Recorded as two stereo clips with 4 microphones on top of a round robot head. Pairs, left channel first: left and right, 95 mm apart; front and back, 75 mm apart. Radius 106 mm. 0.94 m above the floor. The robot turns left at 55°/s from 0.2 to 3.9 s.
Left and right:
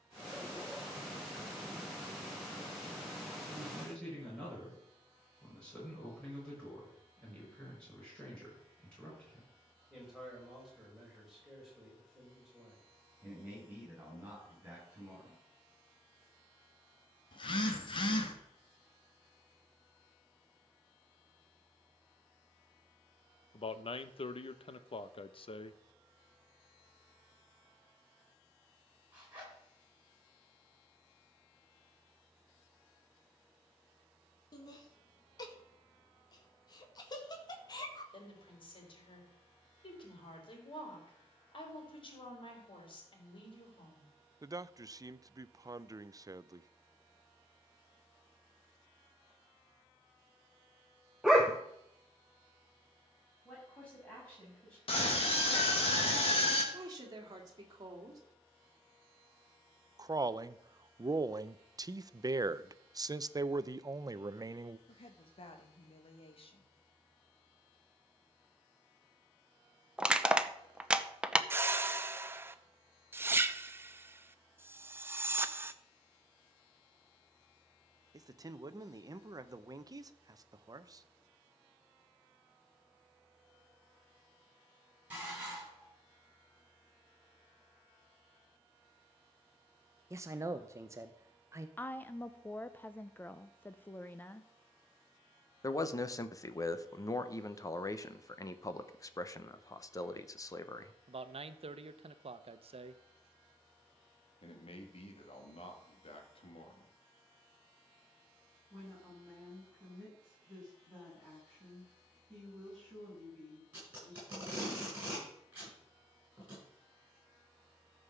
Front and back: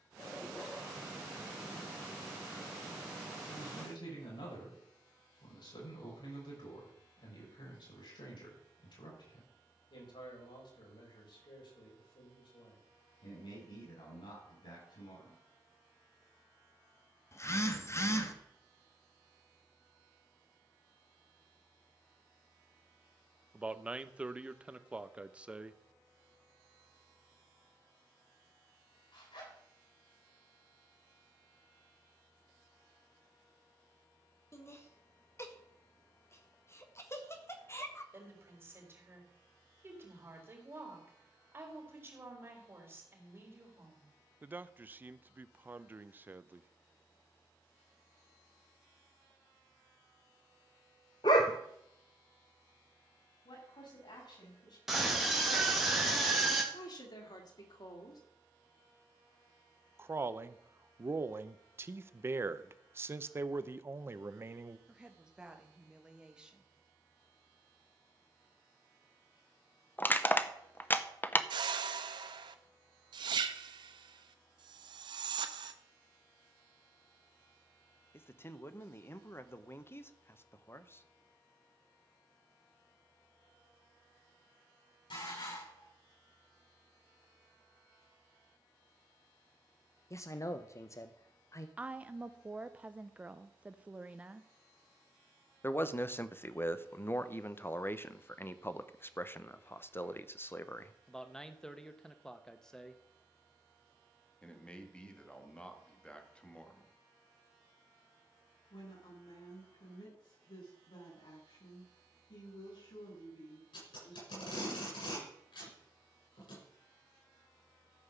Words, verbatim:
Meditating another, when the sudden opening of the door and the appearance of a stranger interrupted him. The entire monster measured scarcely a fifth its length. And it may be that I'll not be back tomorrow. About nine thirty or ten o'clock, I'd say. Then the prince said to her, "You can hardly walk. I will put you on my horse and lead you home." The doctor seemed to be pondering sadly. What course of action could she... Why should their hearts be cold? Crawling, rolling, teeth bared, since they were the only remaining... Her head was bowed in humiliation. Is the Tin Woodman the Emperor of the Winkies? Asked the horse. Yes, I know, Jane said. I... I am a poor peasant girl, said Florina. There was no sympathy with, nor even toleration for any public expression of hostility to slavery. About nine thirty or ten o'clock, I'd say. And it may be that I'll not be back tomorrow. When a man commits this bad action, he will surely be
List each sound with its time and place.
3.5 s a man speaking: 30° left, 6 m; by 9.5 s 10° left, 6 m
9.9 s a man speaking: 5° right, 5 m
13.2 s a man speaking: 15° right, 8 m
17.3 s a phone buzzing: 50° left, 1.3 m
23.5 s a man speaking: 105° left, 0.9 m
29.1 s a zipper: 15° right, 4.5 m
34.5 s laughter: 50° left, 1.9 m
38.1 s a woman speaking: 120° left, 4 m
44.4 s a man speaking: 130° right, 0.5 m
51.2 s a dog barking: 5° right, 0.8 m
53.5 s a woman speaking: 10° left, 6.5 m
54.9 s a scream: 95° left, 1.8 m
56.7 s a woman speaking: 35° right, 2 m
60.0 s a man speaking: 130° right, 0.6 m
64.9 s a woman speaking: 100° left, 1.3 m
70.0 s crushing: 25° right, 0.9 m
71.5 s a whoosh: 160° right, 0.7 m
78.1 s a man speaking: 50° right, 0.7 m
85.1 s dishes clattering: 15° right, 6 m
90.1 s a man speaking: 40° right, 0.6 m
91.8 s a woman speaking: 135° left, 0.7 m
95.6 s a man speaking: 50° left, 0.8 m
101.1 s a man speaking: 85° right, 0.8 m
104.4 s a man speaking: 75° left, 2.0 m
108.7 s a woman speaking: 5° left, 8.5 m
113.7 s tape being pulled: 15° right, 7 m